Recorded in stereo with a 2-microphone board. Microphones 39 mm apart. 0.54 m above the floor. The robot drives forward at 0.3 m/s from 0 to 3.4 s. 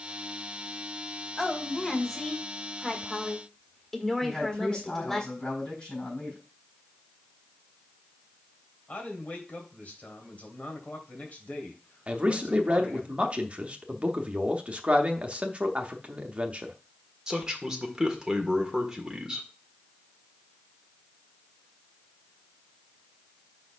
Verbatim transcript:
Oh, man, see? cried Polly, ignoring He for had a three moment the styles of delightful. valediction on leave. I didn't wake up this time until nine o'clock the next day. I have recently read with much interest a book of yours describing a Central African adventure. Such was the fifth labor of Hercules.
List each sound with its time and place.
1.4 s a woman speaking: 10° left (ahead or behind), 2 m
4.2 s a man speaking: 30° left (ahead or behind), 4.5 m
8.9 s a man speaking: 45° left (ahead or behind), 2.5 m
12.1 s a man speaking: 35° right (ahead or behind), 0.8 m
17.3 s a man speaking: 15° right (ahead or behind), 1.6 m